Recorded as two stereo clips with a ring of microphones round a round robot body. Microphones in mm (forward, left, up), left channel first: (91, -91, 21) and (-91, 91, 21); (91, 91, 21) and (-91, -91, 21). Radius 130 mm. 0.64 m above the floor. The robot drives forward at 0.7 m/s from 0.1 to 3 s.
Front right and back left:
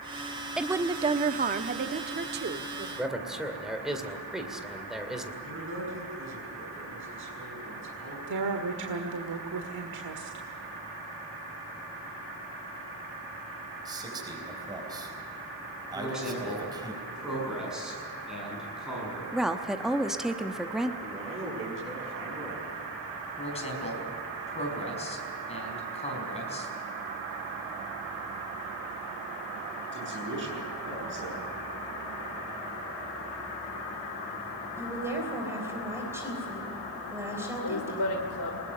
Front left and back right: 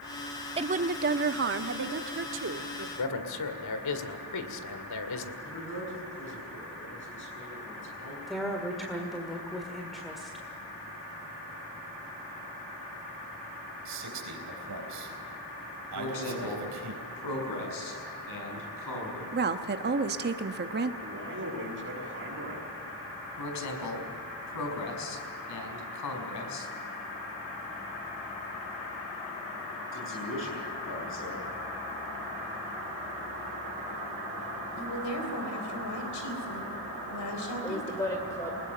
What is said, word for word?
It wouldn't have done her harm had they left her too. Reverend Sir, there is no priest, and there isn't... Dara returned the look with interest. Sixty effects. For example, progress and conquer. Ralph had always taken for granted. For example, progress and congress. Intuition, that was it. You will therefore have to write chiefly what I shall do. The Poetic Club.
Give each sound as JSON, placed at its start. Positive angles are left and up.
{"t": 0.6, "sound": "a woman speaking", "azimuth_deg": -140, "distance_m": 0.6}
{"t": 3.0, "sound": "a man speaking", "azimuth_deg": 45, "distance_m": 2.0}
{"t": 5.4, "sound": "a man speaking", "azimuth_deg": 90, "distance_m": 8.0}
{"t": 8.3, "sound": "a woman speaking", "azimuth_deg": 135, "distance_m": 1.6}
{"t": 13.8, "sound": "a man speaking", "azimuth_deg": -150, "distance_m": 4.0}
{"t": 15.9, "sound": "a man speaking", "azimuth_deg": 50, "distance_m": 8.0}
{"t": 19.3, "sound": "a woman speaking", "azimuth_deg": -140, "distance_m": 0.9}
{"t": 21.0, "sound": "a man speaking", "azimuth_deg": 180, "distance_m": 7.0}
{"t": 23.4, "sound": "a man speaking", "azimuth_deg": 20, "distance_m": 4.5}
{"t": 29.9, "sound": "a man speaking", "azimuth_deg": 85, "distance_m": 9.0}
{"t": 34.8, "sound": "a woman speaking", "azimuth_deg": 55, "distance_m": 3.5}
{"t": 37.6, "sound": "a woman speaking", "azimuth_deg": -35, "distance_m": 2.0}